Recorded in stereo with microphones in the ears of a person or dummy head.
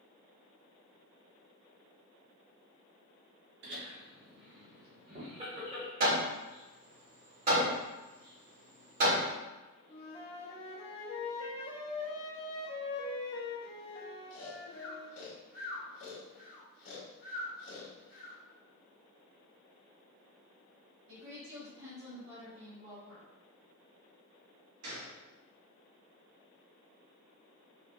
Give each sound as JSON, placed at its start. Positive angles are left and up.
{"t": 3.6, "sound": "laughter", "side_deg": -60, "distance_m": 1.3}
{"t": 6.0, "sound": "hammering", "side_deg": -40, "distance_m": 1.9}
{"t": 9.9, "sound": "a flute", "side_deg": 35, "distance_m": 0.6}
{"t": 14.3, "sound": "snoring", "side_deg": 50, "distance_m": 1.2}
{"t": 21.1, "sound": "a woman speaking", "side_deg": -60, "distance_m": 1.3}
{"t": 24.8, "sound": "a gunshot", "side_deg": -80, "distance_m": 1.6}